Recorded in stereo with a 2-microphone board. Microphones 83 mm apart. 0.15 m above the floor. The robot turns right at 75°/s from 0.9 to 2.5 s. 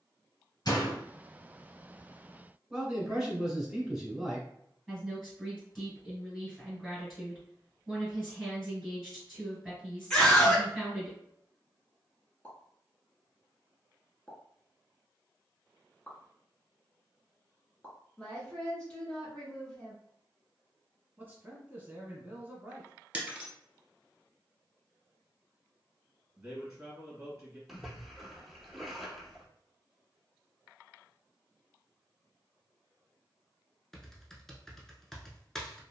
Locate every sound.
0.7 s a door slam: 50° left (ahead or behind), 1.6 m; by 1.0 s 55° left (ahead or behind), 1.6 m
2.7 s a man speaking: 10° right (ahead or behind), 1.4 m
4.9 s a woman speaking: centre (ahead or behind), 2.0 m
10.1 s a scream: 10° left (ahead or behind), 1.3 m
12.4 s a pop: 20° left (ahead or behind), 0.9 m
18.2 s a woman speaking: 10° left (ahead or behind), 1.2 m
21.2 s a man speaking: 25° right (ahead or behind), 1.1 m
23.1 s breaking glass: 15° right (ahead or behind), 1.3 m
26.4 s a man speaking: 10° right (ahead or behind), 1.3 m
27.7 s a splash: centre (ahead or behind), 0.8 m
33.9 s typing on a keyboard: 5° left (ahead or behind), 0.7 m